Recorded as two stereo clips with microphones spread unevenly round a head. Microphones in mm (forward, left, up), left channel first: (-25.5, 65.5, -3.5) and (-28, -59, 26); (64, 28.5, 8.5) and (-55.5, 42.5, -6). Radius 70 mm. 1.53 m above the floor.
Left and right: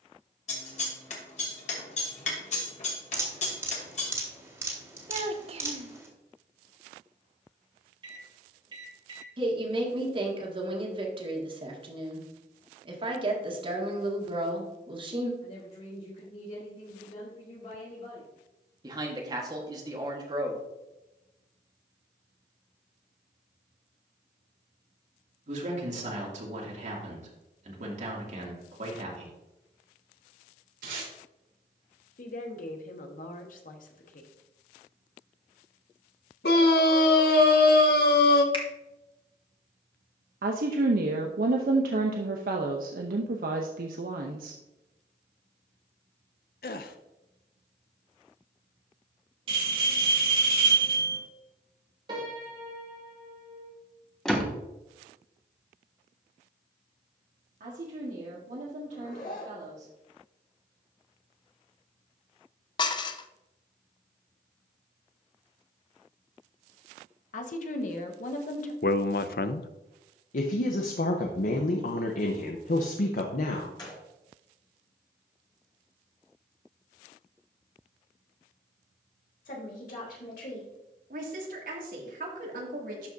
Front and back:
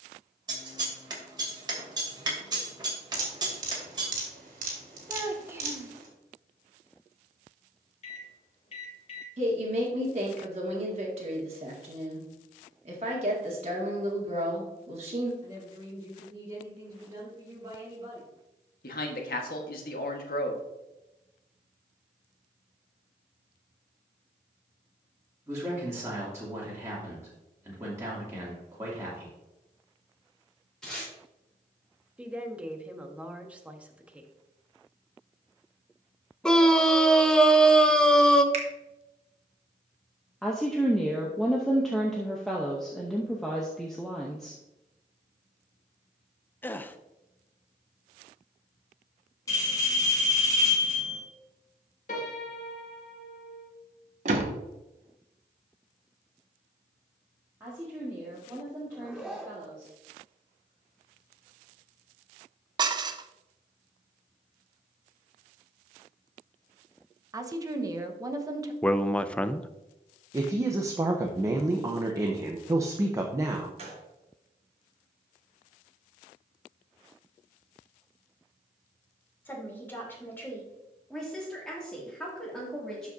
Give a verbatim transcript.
Kate, you make me think of the Winged Victory this afternoon. If I get this darling little girl, will she... I never dreamed you could need anything to be done for you by anybody. Behind the castle is the Orange Grove. He was reconciled to what had happened and went down again quite happy. She then gave him a large slice of the cake. As he drew near, one of them turned to her fellows and improvised these lines. Ugh. As he drew near, one of them turned to her fellows. As he drew near, one of them turned... Well, my friend? If he has a spark of manly honor in him, he'll speak up now. Suddenly he dropped from the tree. My sister Elsie, how could Uncle Richard...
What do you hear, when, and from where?
0.5 s scissors: 120° left, 2 m
3.1 s dripping: 155° right, 2.5 m
5.1 s a child speaking: 110° right, 0.8 m
8.0 s a microwave: 40° right, 1.2 m
9.4 s a woman speaking: 135° right, 2.0 m
15.4 s a woman speaking: 120° left, 3.5 m
18.8 s a man speaking: 25° right, 1.3 m
25.5 s a man speaking: 115° right, 2.5 m
30.8 s tape being pulled: 95° right, 3.5 m
32.2 s a woman speaking: 95° left, 1.2 m
36.4 s a scream: 75° left, 1.0 m
38.5 s a finger snap: 140° left, 1.6 m
40.4 s a woman speaking: 95° right, 0.7 m
46.6 s a gasp: 65° left, 0.5 m
49.5 s a bell: 65° right, 2.5 m
52.1 s a piano: 35° right, 1.9 m
54.2 s a door slam: 175° right, 1.2 m
57.6 s a woman speaking: 110° right, 1.6 m
58.9 s a zipper: 90° left, 2 m
62.8 s dishes clattering: 135° left, 0.5 m
67.3 s a woman speaking: 110° left, 1.1 m
68.8 s a man speaking: 70° left, 0.5 m
70.3 s a woman speaking: 105° left, 0.8 m
73.8 s a gunshot: 150° left, 2 m
79.5 s a woman speaking: 65° left, 3 m
81.1 s a woman speaking: 95° right, 2 m